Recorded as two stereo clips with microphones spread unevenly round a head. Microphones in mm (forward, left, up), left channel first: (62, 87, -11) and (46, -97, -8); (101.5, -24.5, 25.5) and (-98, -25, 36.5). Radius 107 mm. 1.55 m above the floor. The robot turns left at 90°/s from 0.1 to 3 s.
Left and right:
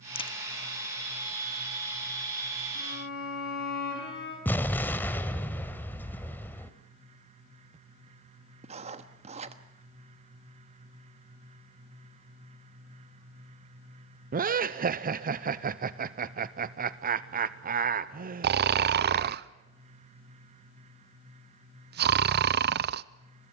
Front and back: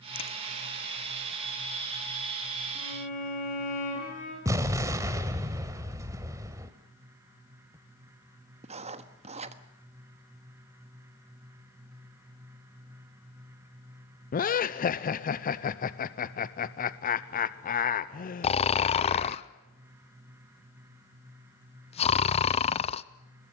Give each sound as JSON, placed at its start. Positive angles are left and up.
{"t": 0.1, "sound": "a crack", "azimuth_deg": 55, "distance_m": 1.1}
{"t": 2.8, "sound": "a violin", "azimuth_deg": 80, "distance_m": 10.0}
{"t": 4.5, "sound": "an explosion", "azimuth_deg": 150, "distance_m": 1.4}
{"t": 8.6, "sound": "writing", "azimuth_deg": -135, "distance_m": 1.1}
{"t": 14.3, "sound": "laughter", "azimuth_deg": -50, "distance_m": 0.7}
{"t": 18.4, "sound": "snoring", "azimuth_deg": -60, "distance_m": 0.6}